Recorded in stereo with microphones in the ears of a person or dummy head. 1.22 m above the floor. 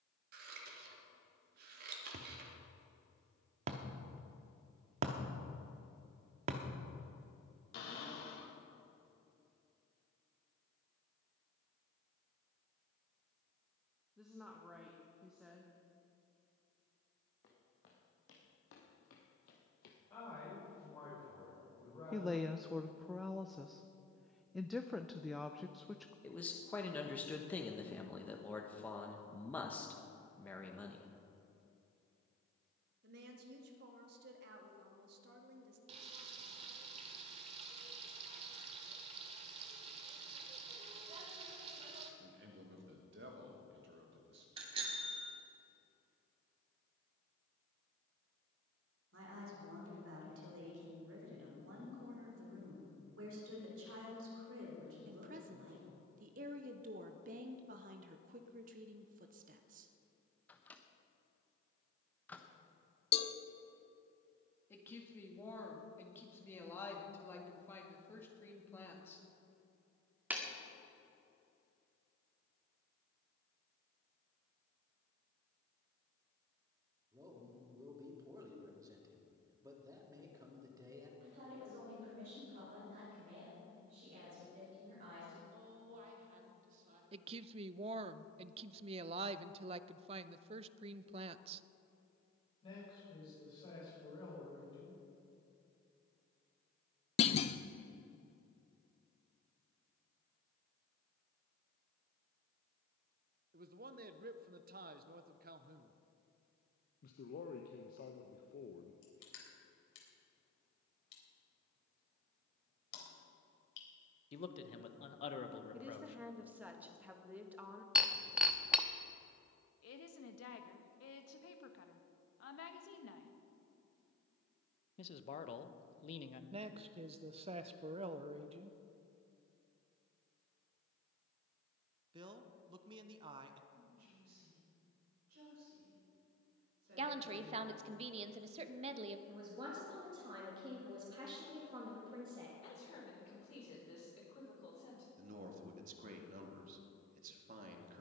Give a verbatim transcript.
This is not right, he said. I, for my part, would He rather lay in a sort of paralysis, indifferent to the objects which It was quite an understood thing in the family that Lord Fawn must marry money. The man's huge farm stood out in almost startling distance. The emblem of the devil, interrupted the. My eyes wandered about until they became riveted on one corner of the room, where stood the child's crib which And looked presently like the area door banged behind her quick retreating footsteps. It keeps me warm and keeps me alive until I can find the first green plants. Rome will be poorly represented, but that may come the day after. I thought it was only permission, Papa, not command, she answered, lifting her eyes to. Oh, I hadn't decided. It keeps me warm and keeps me alive until I can find the first green plants. Next is the sarsaparilla ritual. It was the one they had ripped from the ties north of Calhoun. Mister Lorry came silently forward. He looked at him with unutterable It is the reproach. hand of such as have lived on. It isn't a dagger, it's a paper cutter. A magazine knife. Missus Bartle, leaning on. Next is the sarsaparilla region. Bill, look me in the eye. Oh, Josie. Josie. Gallantry found its convenience in a certain medley of. There was once upon a time a king who was passionately fond of a princess. As Herman completed this equivocal sentence. The North, with its great numbers, its fine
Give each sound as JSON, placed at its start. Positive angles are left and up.
{"t": 0.3, "sound": "scissors", "side_deg": -60, "distance_m": 2.5}
{"t": 2.1, "sound": "a thud", "side_deg": -40, "distance_m": 0.9}
{"t": 7.7, "sound": "a cupboard door", "side_deg": 65, "distance_m": 3.5}
{"t": 14.2, "sound": "a woman speaking", "side_deg": 0, "distance_m": 1.3}
{"t": 17.4, "sound": "footsteps", "side_deg": 45, "distance_m": 3.5}
{"t": 20.1, "sound": "a man speaking", "side_deg": 25, "distance_m": 5.0}
{"t": 22.1, "sound": "a woman speaking", "side_deg": 0, "distance_m": 0.5}
{"t": 26.2, "sound": "a man speaking", "side_deg": 15, "distance_m": 1.1}
{"t": 33.0, "sound": "a woman speaking", "side_deg": -65, "distance_m": 2.5}
{"t": 35.9, "sound": "frying", "side_deg": -35, "distance_m": 1.3}
{"t": 42.2, "sound": "a man speaking", "side_deg": -60, "distance_m": 1.9}
{"t": 44.6, "sound": "a bicycle bell", "side_deg": -35, "distance_m": 2.5}
{"t": 49.1, "sound": "a woman speaking", "side_deg": -85, "distance_m": 4.5}
{"t": 55.1, "sound": "a woman speaking", "side_deg": -50, "distance_m": 0.7}
{"t": 60.5, "sound": "a microwave", "side_deg": 10, "distance_m": 1.0}
{"t": 63.1, "sound": "a cowbell", "side_deg": 40, "distance_m": 1.0}
{"t": 64.7, "sound": "a woman speaking", "side_deg": 15, "distance_m": 1.7}
{"t": 70.3, "sound": "a clap", "side_deg": -10, "distance_m": 1.7}
{"t": 77.1, "sound": "a man speaking", "side_deg": -20, "distance_m": 3.0}
{"t": 81.2, "sound": "a woman speaking", "side_deg": -50, "distance_m": 6.0}
{"t": 85.5, "sound": "a woman speaking", "side_deg": -45, "distance_m": 3.5}
{"t": 87.1, "sound": "a woman speaking", "side_deg": -35, "distance_m": 0.5}
{"t": 92.6, "sound": "a man speaking", "side_deg": 30, "distance_m": 5.5}
{"t": 97.2, "sound": "a clunk", "side_deg": 35, "distance_m": 0.6}
{"t": 103.5, "sound": "a man speaking", "side_deg": -45, "distance_m": 0.6}
{"t": 107.0, "sound": "a man speaking", "side_deg": 50, "distance_m": 1.0}
{"t": 109.0, "sound": "crushing", "side_deg": 70, "distance_m": 3.5}
{"t": 114.3, "sound": "a man speaking", "side_deg": 40, "distance_m": 1.3}
{"t": 115.7, "sound": "a woman speaking", "side_deg": -10, "distance_m": 1.6}
{"t": 118.0, "sound": "breaking glass", "side_deg": -5, "distance_m": 0.8}
{"t": 119.8, "sound": "a woman speaking", "side_deg": 70, "distance_m": 1.4}
{"t": 125.0, "sound": "a man speaking", "side_deg": 45, "distance_m": 1.0}
{"t": 126.5, "sound": "a man speaking", "side_deg": -30, "distance_m": 0.5}
{"t": 132.1, "sound": "a man speaking", "side_deg": -30, "distance_m": 0.7}
{"t": 133.7, "sound": "a woman speaking", "side_deg": -60, "distance_m": 5.5}
{"t": 137.0, "sound": "a woman speaking", "side_deg": -40, "distance_m": 0.9}
{"t": 139.3, "sound": "a man speaking", "side_deg": -25, "distance_m": 2.5}
{"t": 142.6, "sound": "a woman speaking", "side_deg": 35, "distance_m": 4.5}
{"t": 145.2, "sound": "a man speaking", "side_deg": -50, "distance_m": 1.8}